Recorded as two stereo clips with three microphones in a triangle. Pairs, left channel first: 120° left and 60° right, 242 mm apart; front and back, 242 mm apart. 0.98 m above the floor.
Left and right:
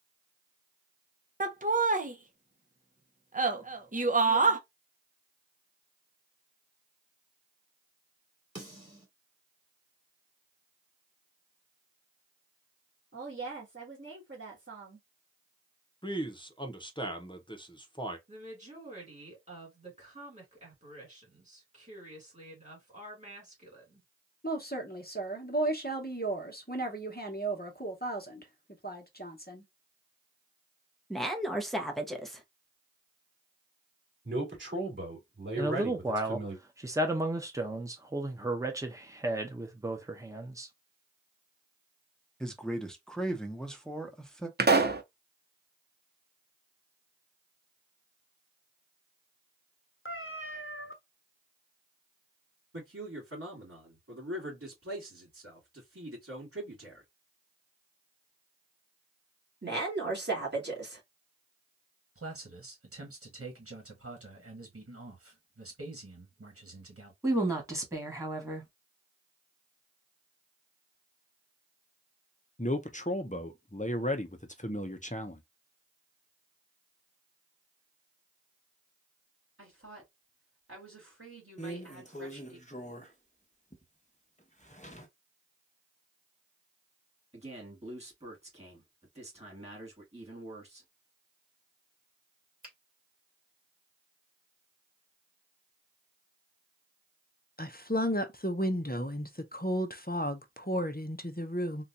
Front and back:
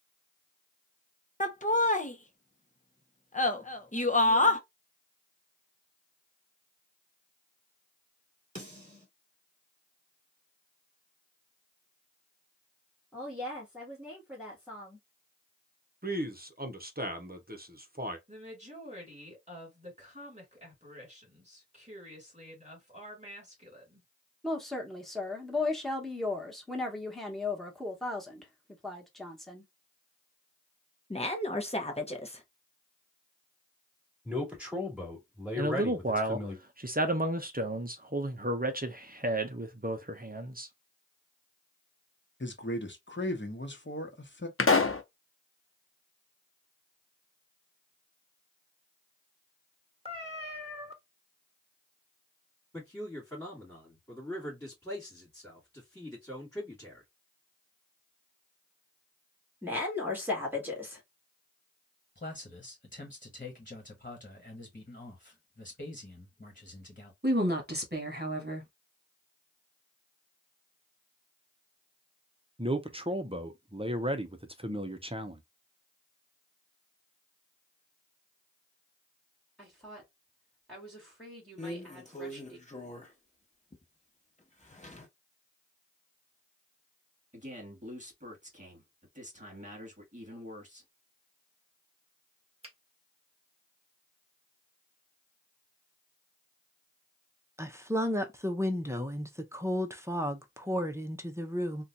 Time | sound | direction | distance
1.4 | laughter | 30° right | 0.7 m
8.6 | a snare drum | 120° right | 2.5 m
13.1 | a woman speaking | 85° right | 1.8 m
16.0 | a man speaking | 175° left | 0.7 m
18.3 | a woman speaking | 120° right | 2.5 m
24.4 | a woman speaking | 90° left | 1.0 m
31.1 | a woman speaking | 30° left | 0.8 m
34.2 | a man speaking | 95° right | 2.5 m
35.6 | a man speaking | 130° right | 0.6 m
42.4 | a man speaking | 35° left | 0.9 m
44.6 | a pop | 15° right | 0.7 m
50.0 | a cat meowing | 120° left | 0.9 m
52.7 | a man speaking | 75° right | 2.5 m
59.6 | a woman speaking | 100° right | 1.9 m
62.1 | a man speaking | 55° right | 1.4 m
67.2 | a woman speaking | 135° right | 1.4 m
72.6 | a man speaking | 135° left | 0.5 m
79.6 | a woman speaking | 85° right | 2 m
81.6 | a drawer | 60° left | 0.8 m
87.3 | a man speaking | 120° right | 2 m
92.6 | a finger snap | 115° right | 1.8 m
97.6 | a woman speaking | 110° left | 0.6 m